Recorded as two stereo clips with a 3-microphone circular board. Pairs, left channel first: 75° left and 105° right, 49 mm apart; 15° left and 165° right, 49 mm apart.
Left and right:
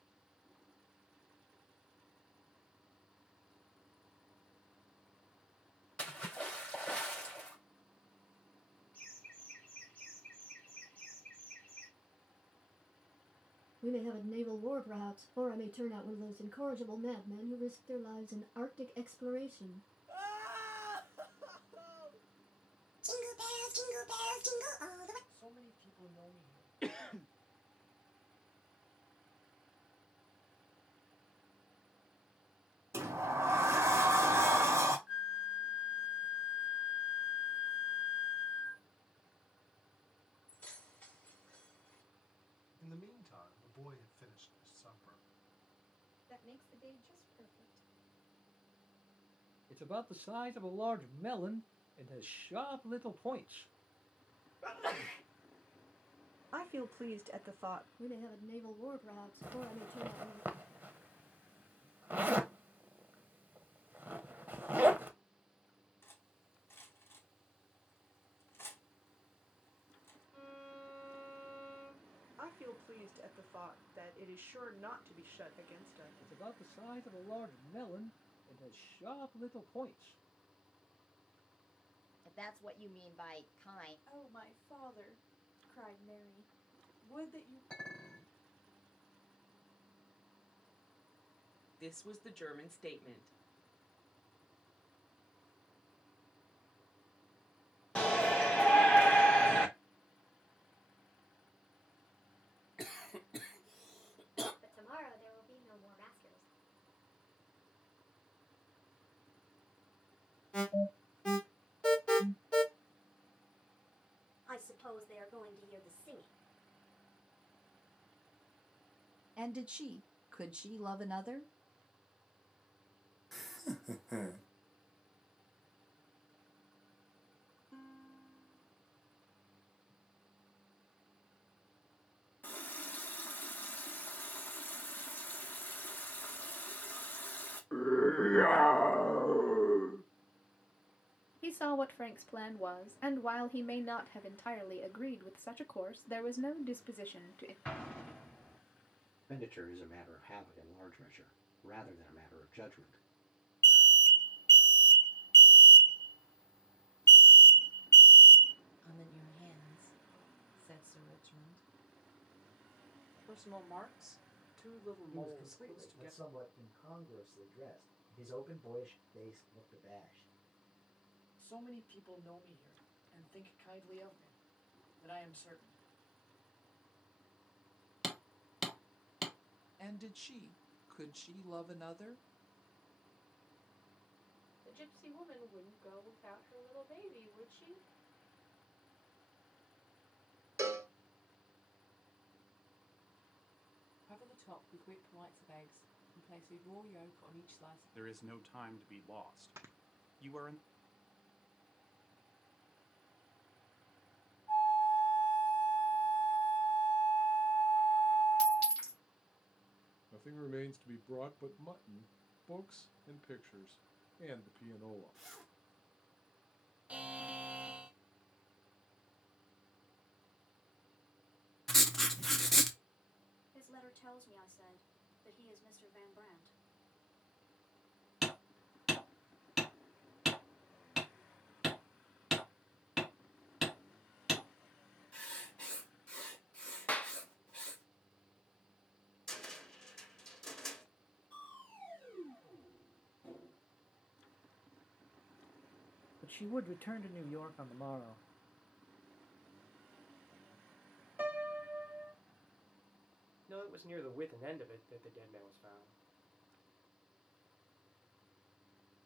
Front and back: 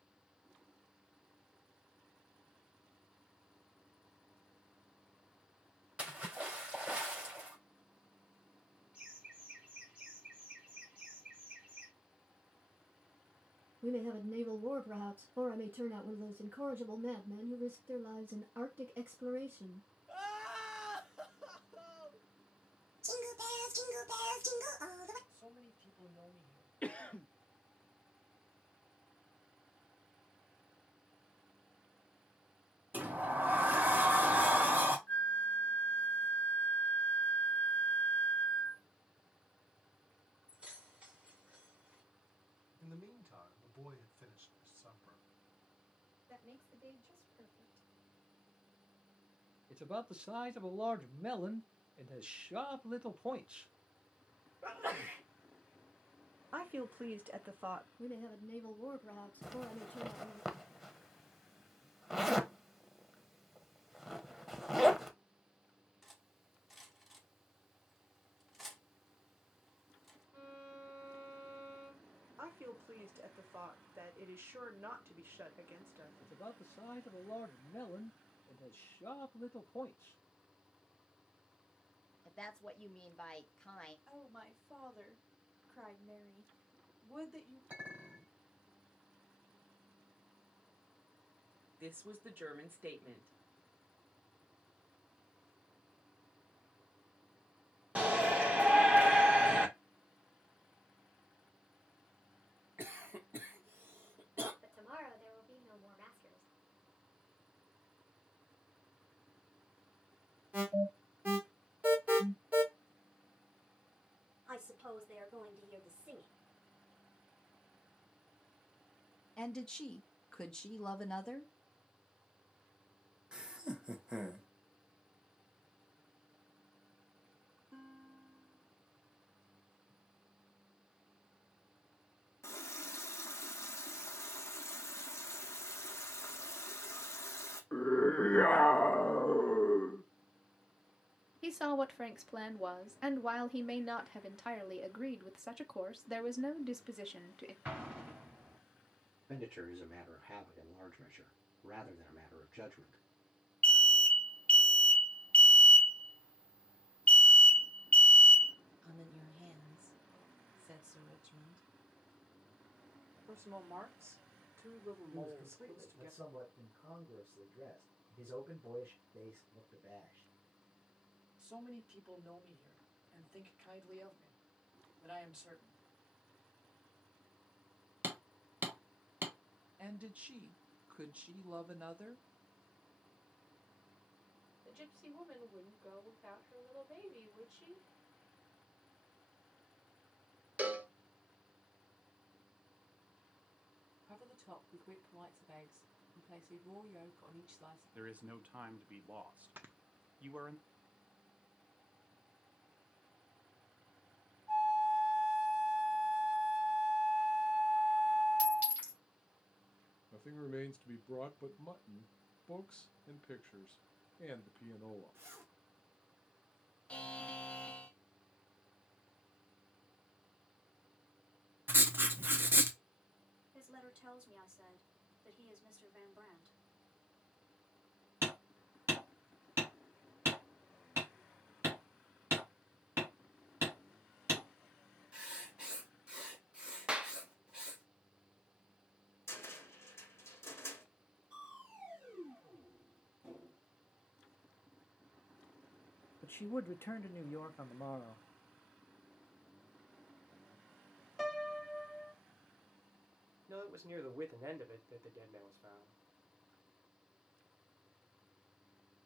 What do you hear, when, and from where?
6.0 s a splash: 140° left, 4 m
8.9 s laughter: 135° left, 3.5 m
13.8 s a woman speaking: 155° right, 1.1 m
20.1 s crying: 90° right, 0.7 m
23.0 s singing: 170° right, 1.3 m
25.3 s a man speaking: 140° left, 4 m
26.8 s a cough: 15° left, 0.5 m
32.9 s a sliding door: 115° right, 0.8 m
35.1 s a flute: 40° right, 0.7 m
40.5 s keys jangling: 130° left, 2 m
42.8 s a man speaking: 150° left, 4 m
46.3 s a woman speaking: 140° left, 4.5 m
49.7 s a man speaking: 115° right, 0.7 m
54.6 s a sneeze: 150° left, 1.8 m
56.5 s a woman speaking: 120° right, 0.8 m
58.0 s a woman speaking: 55° left, 0.7 m
59.4 s a zipper: 80° right, 0.7 m
66.0 s cutlery clinking: 110° left, 1.0 m
70.3 s a violin: 165° left, 2.5 m
72.4 s a woman speaking: 140° right, 1.2 m
76.2 s a man speaking: 40° left, 0.6 m
82.2 s a woman speaking: 60° left, 0.7 m
84.1 s a woman speaking: 115° left, 1.7 m
87.7 s a clink: 140° left, 3.5 m
91.8 s a woman speaking: 155° left, 1.5 m
98.0 s a shout: 135° left, 2.5 m
102.8 s a cough: 160° left, 1.9 m
104.6 s a woman speaking: 140° left, 3 m
110.5 s an alarm: 140° left, 2.5 m
114.5 s a woman speaking: 135° left, 4 m
119.4 s a woman speaking: 50° right, 0.7 m
123.3 s laughter: 165° left, 0.9 m
127.7 s a guitar: 155° left, 4.5 m
132.4 s a running tap: 25° left, 0.7 m
137.7 s a scream: 30° left, 0.6 m
141.4 s a woman speaking: 115° left, 0.9 m
147.7 s an explosion: 140° left, 4 m
149.3 s a man speaking: 125° left, 2.5 m
153.6 s an alarm: 80° left, 0.9 m
158.8 s a woman speaking: 130° left, 4 m
163.3 s a woman speaking: 170° left, 1.8 m
165.1 s a man speaking: straight behind, 2 m
171.4 s a man speaking: 125° left, 2 m
178.0 s hammering: 165° left, 1.0 m
179.8 s a woman speaking: 160° left, 0.8 m
184.7 s a woman speaking: 135° left, 2.5 m
190.6 s a cowbell: 110° right, 0.6 m
194.1 s a woman speaking: 130° left, 4 m
197.9 s a man speaking: 160° left, 0.7 m
199.6 s snoring: 120° right, 0.7 m
204.5 s a flute: 115° left, 0.9 m
208.4 s a clink: 145° left, 3.5 m
210.1 s a man speaking: 40° left, 0.8 m
215.1 s a zipper: 165° left, 2 m
216.9 s a buzzer: 45° right, 0.6 m
221.7 s writing: 160° left, 0.7 m
223.5 s a woman speaking: 130° left, 3 m
228.2 s hammering: 165° left, 3 m
235.1 s writing: 135° left, 1.6 m
236.9 s a clap: 130° left, 0.7 m
239.3 s a cupboard door: 5° right, 1.2 m
241.3 s crushing: 130° left, 4.5 m
246.2 s a man speaking: 35° left, 0.6 m
251.2 s a piano: 80° right, 0.6 m
253.5 s a man speaking: 155° right, 1.2 m